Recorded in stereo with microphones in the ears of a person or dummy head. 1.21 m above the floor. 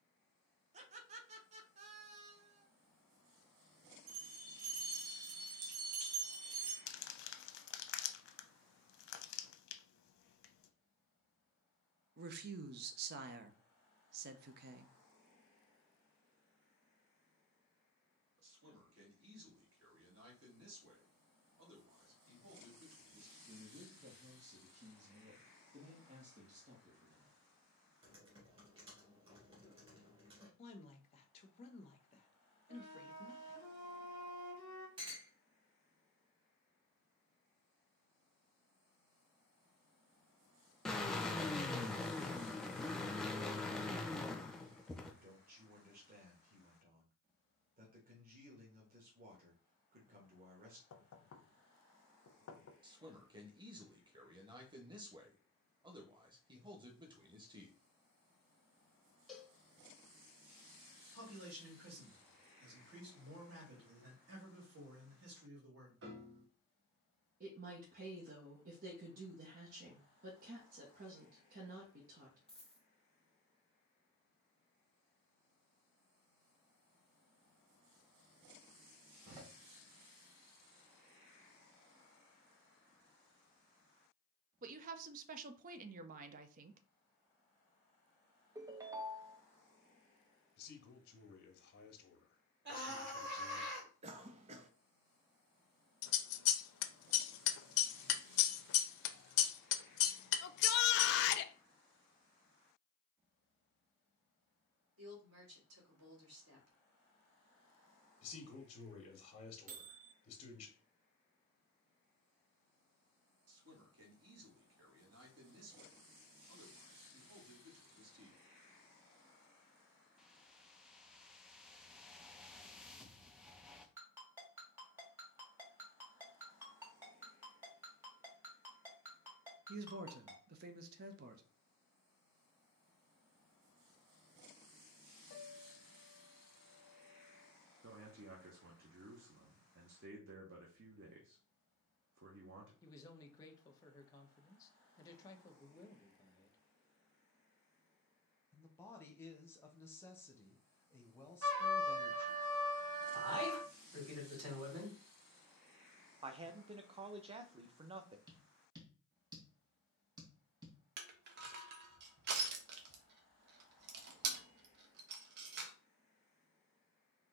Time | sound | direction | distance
0.7 | laughter | 30° right (ahead or behind) | 0.7 m
4.1 | a bell | 70° right (ahead or behind) | 1.7 m
6.9 | crumpling | 70° left (ahead or behind) | 0.6 m
12.2 | a woman speaking | 55° right (ahead or behind) | 0.7 m
18.4 | a man speaking | 80° right | 2.5 m
23.5 | a man speaking | 35° right (ahead or behind) | 1.4 m
28.0 | typing on a keyboard | 30° right (ahead or behind) | 1.8 m
30.6 | a woman speaking | 40° left (ahead or behind) | 0.9 m
32.7 | a flute | 55° right (ahead or behind) | 1.7 m
35.0 | a clink | 30° right (ahead or behind) | 1.8 m
40.9 | a drill | 5° left (ahead or behind) | 0.5 m
45.2 | a man speaking | 45° right (ahead or behind) | 1.2 m
50.9 | knocking | 70° left (ahead or behind) | 0.6 m
52.8 | a man speaking | 20° right (ahead or behind) | 0.9 m
59.3 | a cowbell | centre (ahead or behind) | 0.9 m
61.1 | a man speaking | 85° right | 2.5 m
66.0 | a piano | 70° right (ahead or behind) | 1.5 m
67.4 | a woman speaking | 45° right (ahead or behind) | 1.2 m
72.5 | a dropped coin | 5° left (ahead or behind) | 1.0 m
79.3 | a door slam | 40° right (ahead or behind) | 1.7 m
84.6 | a woman speaking | 45° right (ahead or behind) | 0.6 m
88.5 | a ringtone | 20° right (ahead or behind) | 0.5 m
90.6 | a man speaking | 55° left (ahead or behind) | 1.5 m
92.7 | a scream | 55° right (ahead or behind) | 1.9 m
94.0 | a cough | 35° right (ahead or behind) | 0.8 m
96.0 | scissors | 75° left (ahead or behind) | 0.6 m
100.4 | a shout | 60° left (ahead or behind) | 0.5 m
105.0 | a woman speaking | 75° right (ahead or behind) | 2.5 m
108.2 | a man speaking | 35° left (ahead or behind) | 1.5 m
109.7 | a microwave | 45° right (ahead or behind) | 0.7 m
113.5 | a man speaking | 75° right (ahead or behind) | 2 m
120.2 | a whoosh | centre (ahead or behind) | 0.6 m
124.0 | a ringtone | 10° right (ahead or behind) | 1.9 m
129.7 | a man speaking | 50° right (ahead or behind) | 0.6 m
135.3 | a piano | 60° left (ahead or behind) | 1.0 m
137.8 | a man speaking | 60° right (ahead or behind) | 0.8 m
142.8 | a man speaking | 20° left (ahead or behind) | 1.0 m
148.5 | a man speaking | 15° left (ahead or behind) | 0.7 m
151.4 | a trumpet | 85° right | 1.9 m
153.1 | a man speaking | 80° right | 2.5 m
156.2 | a man speaking | 30° right (ahead or behind) | 0.6 m
158.3 | tapping | 20° right (ahead or behind) | 1.9 m
161.0 | crushing | 60° right (ahead or behind) | 0.8 m